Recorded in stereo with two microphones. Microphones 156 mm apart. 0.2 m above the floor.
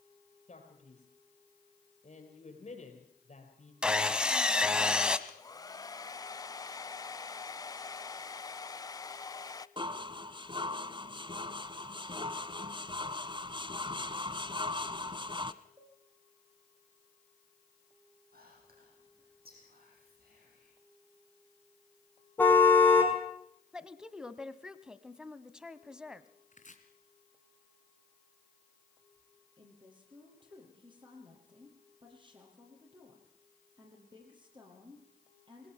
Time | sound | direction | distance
0.5 | a man speaking | 45° left (ahead or behind) | 5.5 m
3.8 | sawing | 5° right (ahead or behind) | 1.2 m
5.3 | a hair dryer | 25° left (ahead or behind) | 0.6 m
9.8 | dishes clattering | 30° right (ahead or behind) | 0.9 m
15.8 | a cowbell | 20° right (ahead or behind) | 4.5 m
18.3 | whispering | 75° right (ahead or behind) | 7.5 m
22.4 | a car horn | 10° left (ahead or behind) | 4 m
23.7 | a woman speaking | 5° right (ahead or behind) | 1.0 m
26.5 | chopping | 55° left (ahead or behind) | 2.5 m
29.6 | a woman speaking | 30° right (ahead or behind) | 6 m